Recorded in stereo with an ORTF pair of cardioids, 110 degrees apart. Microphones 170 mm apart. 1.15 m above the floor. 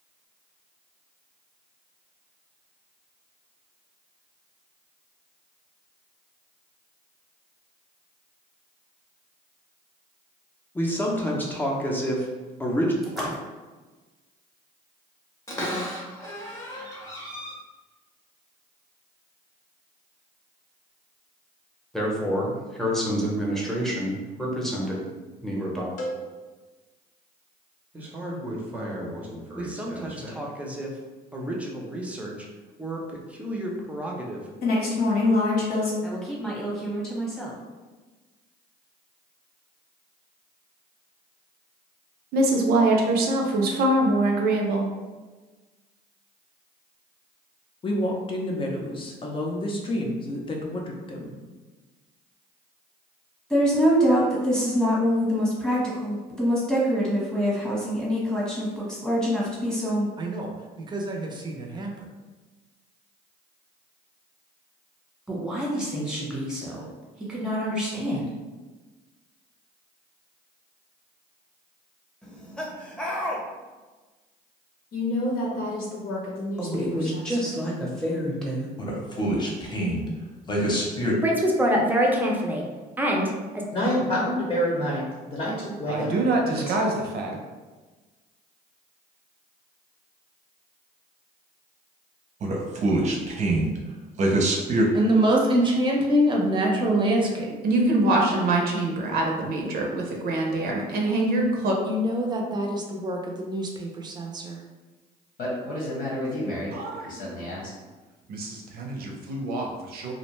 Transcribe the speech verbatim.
We sometimes talk as if original. Therefore, Harrison's administration represented Negro dominance. His hardwood fire wasn't very We sometimes talk as if original research were a peculiar prerogative. The next morning, large bills. I will keep my ill humor to myself. Missus Wyatt herself was far more agreeable. We walked in the meadows, along the streams that watered them. There is no doubt that this is not only the most practical, but the most decorative way of housing any collection of books large enough to be so. I know, because I have seen it happen. But why these things should be so, he could not understand. You know that that is the work of the newspaper. Oh, it was just like a fairy tale. What a foolish pain, like a spirit. Prince was brought up very carefully, and as now you happen to bear in mind that I took away. I do not disguise the fact. What a foolish pain, like a spirit. And the most enchanting of natural landscape. And you can watch in my chamber out of the major with a grand air and hang your cloak. You know that that is the work of the newspaper censor. But what does it matter with you, Mary? He suddenly asked. Missus Tanager flew off with short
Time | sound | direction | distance
10.8 | a man speaking | 10° left | 0.6 m
13.0 | a splash | straight ahead | 0.9 m
15.5 | a cupboard door | 15° left | 0.8 m
21.9 | a man speaking | straight ahead | 0.8 m
26.0 | a cowbell | 60° left | 0.7 m
27.9 | a man speaking | 10° right | 0.7 m
29.6 | a man speaking | 10° right | 0.6 m
34.6 | a woman speaking | 70° left | 1.0 m
36.0 | a woman speaking | straight ahead | 1.0 m
42.3 | a woman speaking | 70° right | 0.5 m
47.8 | a woman speaking | 30° left | 0.5 m
53.5 | a woman speaking | 5° left | 1.1 m
60.2 | a man speaking | 25° right | 0.5 m
65.3 | a man speaking | 5° right | 1.0 m
72.2 | laughter | 5° left | 0.9 m
74.9 | a woman speaking | 65° left | 0.8 m
76.6 | a woman speaking | 5° left | 0.9 m
78.8 | a man speaking | 25° left | 0.9 m
81.2 | a man speaking | 10° right | 0.5 m
83.7 | a man speaking | 30° left | 0.8 m
85.9 | a man speaking | 70° right | 0.6 m
92.4 | a man speaking | 45° right | 0.7 m
94.9 | a woman speaking | 30° right | 0.6 m
97.6 | a woman speaking | 70° right | 0.6 m
101.8 | a woman speaking | 25° right | 0.5 m
105.4 | a man speaking | 60° left | 0.9 m
106.7 | a man speaking | 65° right | 0.7 m